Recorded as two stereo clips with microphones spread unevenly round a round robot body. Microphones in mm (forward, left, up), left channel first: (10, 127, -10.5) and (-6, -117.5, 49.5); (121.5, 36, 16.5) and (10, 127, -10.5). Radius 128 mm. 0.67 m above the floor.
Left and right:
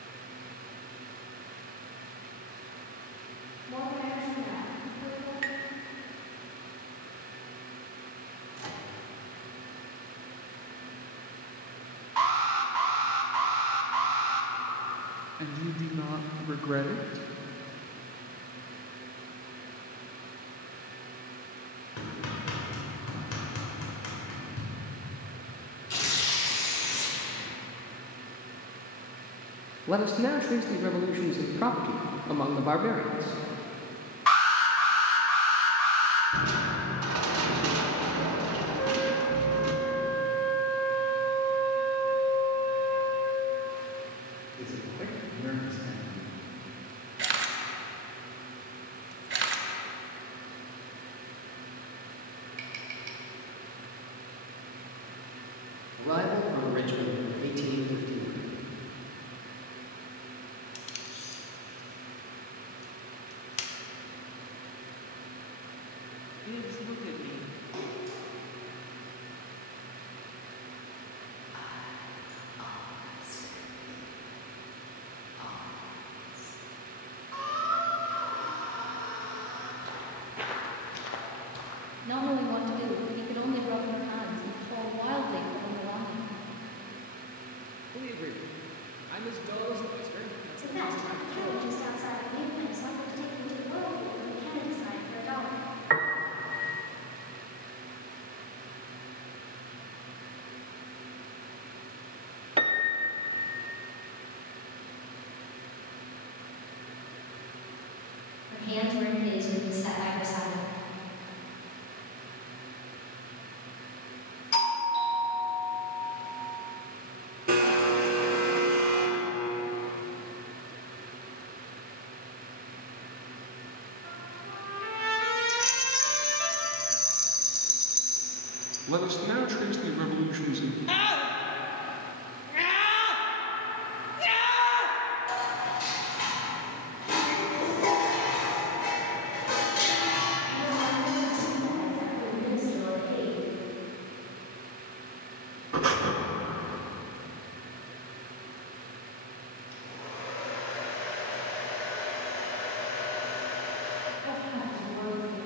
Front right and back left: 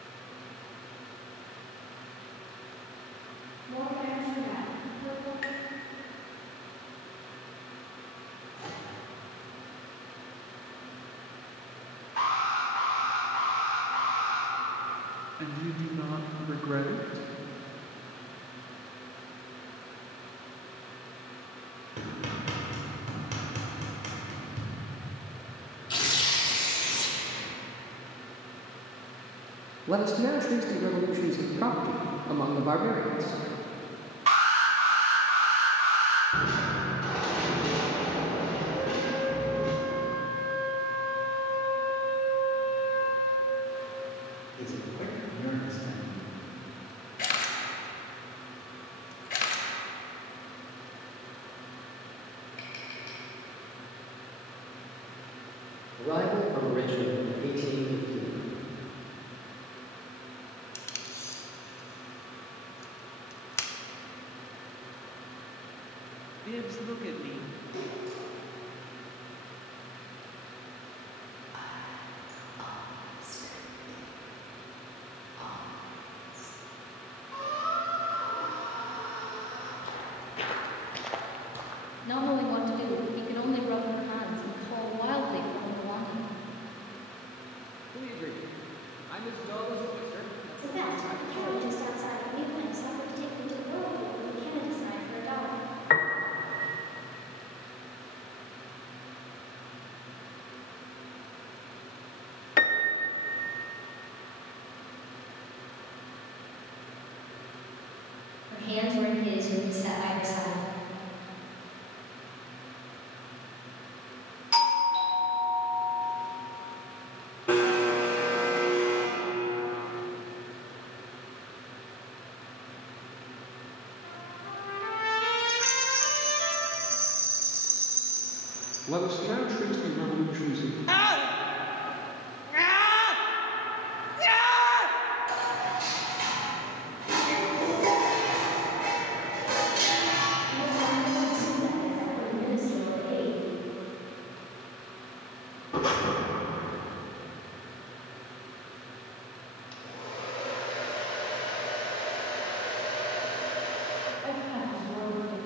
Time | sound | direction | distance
3.7 | a woman speaking | 170° left | 2.5 m
5.4 | tapping | 70° right | 0.7 m
8.6 | a microwave | 130° right | 0.9 m
12.2 | an alarm | 100° right | 0.9 m
15.4 | a woman speaking | 175° left | 0.5 m
22.0 | hammering | 110° left | 2.5 m
25.9 | tearing paper | 20° left | 1.9 m
29.9 | a man speaking | 165° left | 0.5 m
34.3 | an alarm | 165° left | 2.5 m
36.3 | crushing | 130° right | 0.7 m
38.7 | a flute | 145° right | 1.9 m
44.6 | a man speaking | 5° left | 2 m
47.2 | a camera shutter | 60° right | 0.7 m
52.6 | tapping | 75° right | 1.3 m
56.0 | a man speaking | 130° right | 1.3 m
60.8 | tape being pulled | 40° left | 0.8 m
66.4 | a woman speaking | 65° left | 1.1 m
67.7 | a splash | 170° right | 1.9 m
71.5 | whispering | 75° left | 2.5 m
77.3 | a squeak | 135° right | 1.8 m
79.8 | footsteps | 55° right | 1.5 m
82.0 | a woman speaking | 30° right | 1.0 m
87.9 | a man speaking | 130° right | 0.6 m
90.6 | a woman speaking | 110° left | 2.5 m
95.9 | a piano | 45° right | 0.6 m
102.6 | a piano | 20° right | 0.6 m
108.5 | a woman speaking | 105° left | 2.5 m
114.5 | a doorbell | 65° left | 3 m
117.5 | a blender | 125° right | 1.1 m
124.0 | a trumpet | 40° right | 1.4 m
125.5 | a rattle | 150° left | 0.6 m
128.9 | a man speaking | 135° right | 0.8 m
130.9 | a scream | 35° left | 0.9 m
135.3 | dishes clattering | 140° left | 2.0 m
140.5 | a woman speaking | 110° left | 3 m
145.7 | breathing | 100° right | 0.8 m
149.7 | a hair dryer | 15° left | 1.5 m
154.2 | a woman speaking | 145° right | 3.5 m